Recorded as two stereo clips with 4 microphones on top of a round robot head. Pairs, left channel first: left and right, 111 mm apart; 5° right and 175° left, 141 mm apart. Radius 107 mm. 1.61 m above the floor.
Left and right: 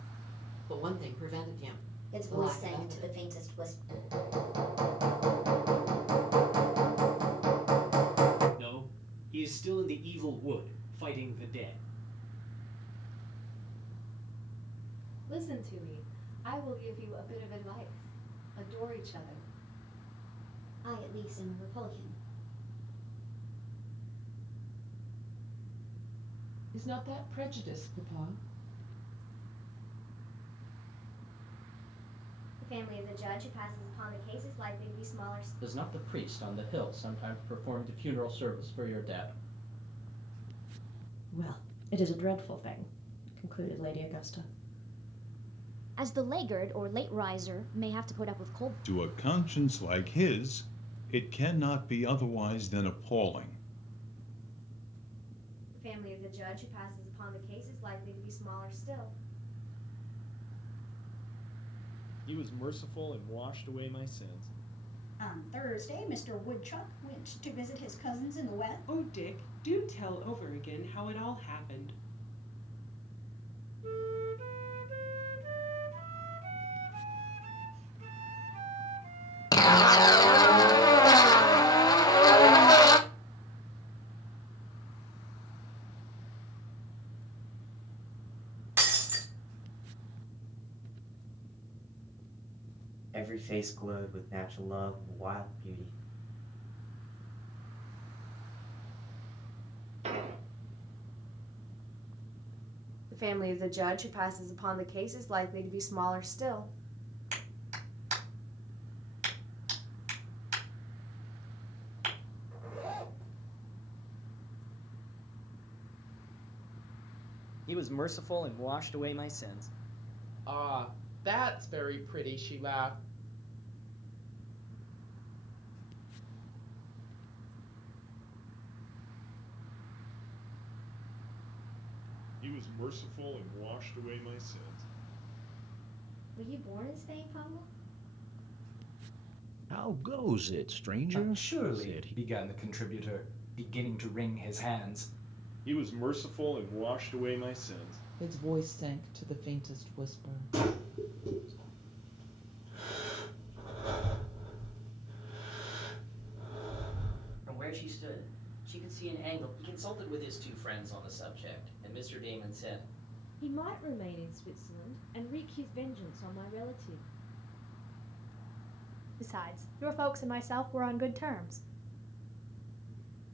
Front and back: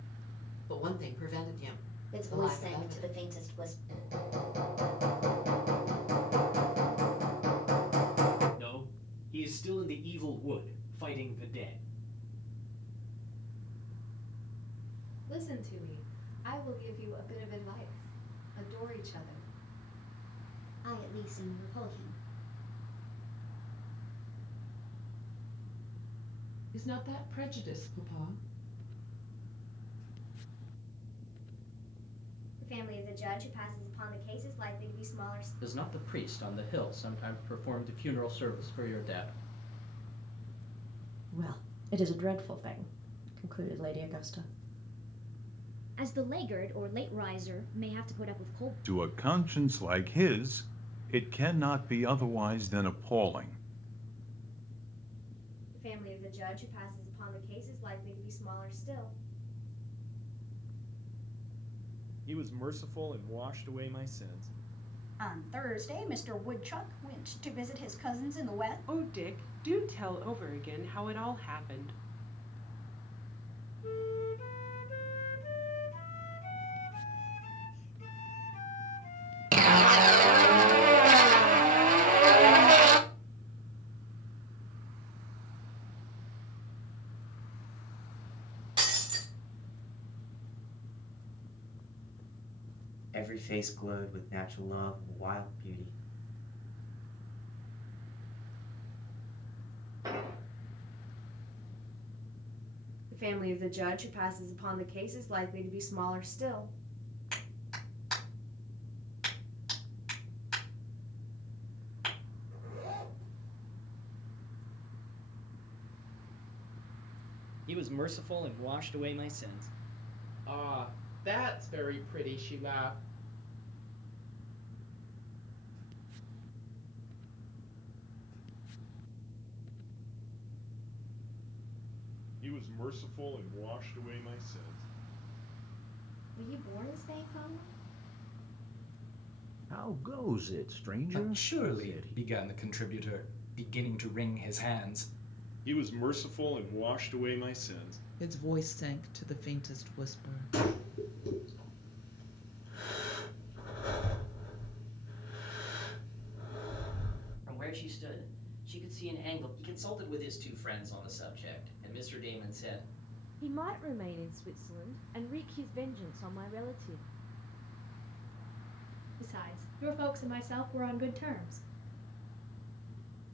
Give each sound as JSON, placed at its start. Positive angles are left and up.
{"t": 0.7, "sound": "a woman speaking", "azimuth_deg": -35, "distance_m": 3.0}
{"t": 2.1, "sound": "a woman speaking", "azimuth_deg": -100, "distance_m": 4.5}
{"t": 3.9, "sound": "hammering", "azimuth_deg": -135, "distance_m": 2.0}
{"t": 8.6, "sound": "a man speaking", "azimuth_deg": -85, "distance_m": 3.0}
{"t": 15.3, "sound": "a woman speaking", "azimuth_deg": -40, "distance_m": 3.0}
{"t": 20.8, "sound": "a woman speaking", "azimuth_deg": -30, "distance_m": 2.5}
{"t": 26.7, "sound": "a woman speaking", "azimuth_deg": -45, "distance_m": 1.3}
{"t": 32.6, "sound": "a woman speaking", "azimuth_deg": -40, "distance_m": 2.0}
{"t": 35.6, "sound": "a man speaking", "azimuth_deg": -35, "distance_m": 1.6}
{"t": 41.3, "sound": "a woman speaking", "azimuth_deg": 115, "distance_m": 1.1}
{"t": 46.0, "sound": "a woman speaking", "azimuth_deg": -145, "distance_m": 0.6}
{"t": 48.9, "sound": "a man speaking", "azimuth_deg": 100, "distance_m": 0.6}
{"t": 55.7, "sound": "a woman speaking", "azimuth_deg": -55, "distance_m": 2.5}
{"t": 62.3, "sound": "a man speaking", "azimuth_deg": 115, "distance_m": 0.5}
{"t": 65.2, "sound": "a woman speaking", "azimuth_deg": 95, "distance_m": 2.0}
{"t": 68.9, "sound": "a woman speaking", "azimuth_deg": 95, "distance_m": 1.5}
{"t": 73.8, "sound": "a flute", "azimuth_deg": -55, "distance_m": 0.5}
{"t": 79.5, "sound": "a zipper", "azimuth_deg": 145, "distance_m": 1.1}
{"t": 88.8, "sound": "breaking glass", "azimuth_deg": -140, "distance_m": 1.3}
{"t": 93.1, "sound": "a man speaking", "azimuth_deg": -20, "distance_m": 2.0}
{"t": 100.0, "sound": "an explosion", "azimuth_deg": -110, "distance_m": 1.4}
{"t": 103.1, "sound": "a woman speaking", "azimuth_deg": -145, "distance_m": 1.7}
{"t": 107.3, "sound": "a clap", "azimuth_deg": -95, "distance_m": 4.5}
{"t": 112.5, "sound": "a zipper", "azimuth_deg": -170, "distance_m": 1.6}
{"t": 117.7, "sound": "a man speaking", "azimuth_deg": 155, "distance_m": 0.7}
{"t": 120.5, "sound": "a woman speaking", "azimuth_deg": -140, "distance_m": 1.5}
{"t": 132.4, "sound": "a man speaking", "azimuth_deg": -90, "distance_m": 1.1}
{"t": 136.4, "sound": "a woman speaking", "azimuth_deg": -50, "distance_m": 2.5}
{"t": 139.7, "sound": "a man speaking", "azimuth_deg": -110, "distance_m": 0.5}
{"t": 141.1, "sound": "a man speaking", "azimuth_deg": 0, "distance_m": 1.5}
{"t": 145.7, "sound": "a man speaking", "azimuth_deg": -5, "distance_m": 1.2}
{"t": 148.2, "sound": "a woman speaking", "azimuth_deg": -25, "distance_m": 0.6}
{"t": 150.5, "sound": "breathing", "azimuth_deg": -20, "distance_m": 3.0}
{"t": 157.5, "sound": "a man speaking", "azimuth_deg": -100, "distance_m": 4.5}
{"t": 159.6, "sound": "a man speaking", "azimuth_deg": -35, "distance_m": 3.5}
{"t": 163.4, "sound": "a woman speaking", "azimuth_deg": 105, "distance_m": 0.6}
{"t": 169.2, "sound": "a woman speaking", "azimuth_deg": -155, "distance_m": 1.0}